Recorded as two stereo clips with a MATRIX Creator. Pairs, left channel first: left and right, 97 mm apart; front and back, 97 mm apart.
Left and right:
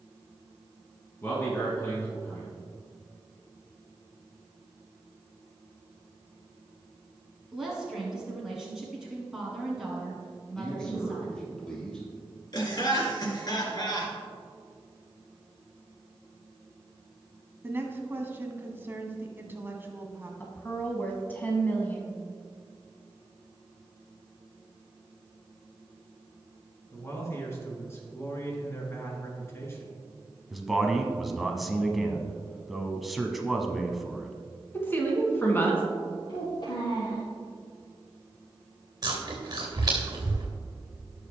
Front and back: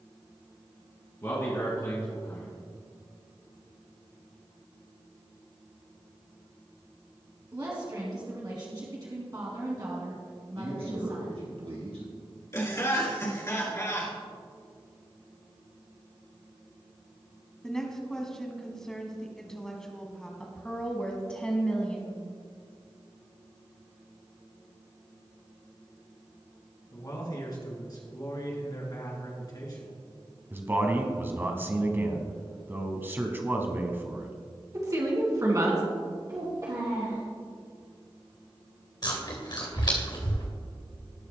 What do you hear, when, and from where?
1.2 s a man speaking: 40° left, 2 m
7.5 s a woman speaking: 175° right, 1.6 m
10.5 s a man speaking: 170° left, 3.5 m
12.5 s laughter: 55° left, 3 m
17.6 s a woman speaking: 75° right, 1.2 m
20.4 s a woman speaking: 60° left, 1.1 m
26.9 s a man speaking: 35° left, 3 m
30.5 s a man speaking: 175° right, 1.0 m
34.7 s a woman speaking: 145° left, 2 m
36.3 s a child speaking: 125° left, 3.5 m
39.0 s chewing: 40° right, 2.5 m